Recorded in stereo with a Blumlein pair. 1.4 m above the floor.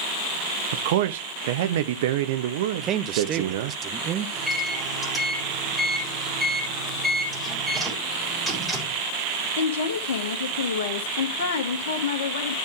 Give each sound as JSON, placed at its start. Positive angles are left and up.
{"t": 0.7, "sound": "a man speaking", "azimuth_deg": -55, "distance_m": 0.8}
{"t": 2.7, "sound": "a man speaking", "azimuth_deg": -30, "distance_m": 0.9}
{"t": 4.3, "sound": "a microwave", "azimuth_deg": 0, "distance_m": 3.5}
{"t": 9.6, "sound": "a woman speaking", "azimuth_deg": 60, "distance_m": 1.6}